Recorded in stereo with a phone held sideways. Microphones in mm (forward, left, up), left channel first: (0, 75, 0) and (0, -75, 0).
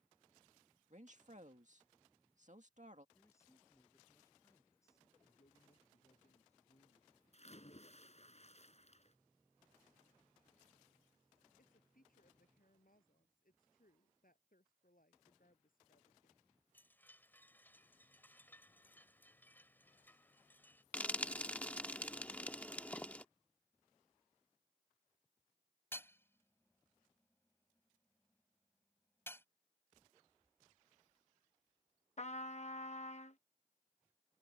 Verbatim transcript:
Wrench froze, so startled. It's a feature of the Karamazovs, it's true, that thirst for life, regardless of everything.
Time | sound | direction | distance
0.9 | a woman speaking | 60° right (ahead or behind) | ?
3.1 | a man speaking | 20° left (ahead or behind) | ?
5.2 | a man speaking | 50° left (ahead or behind) | ?
7.3 | a splash | 50° left (ahead or behind) | ?
11.6 | a woman speaking | 75° left (ahead or behind) | ?
16.7 | a chime | 15° left (ahead or behind) | ?
20.9 | frying | 10° left (ahead or behind) | ?
25.9 | hammering | 15° left (ahead or behind) | ?
32.2 | a trumpet | 50° left (ahead or behind) | ?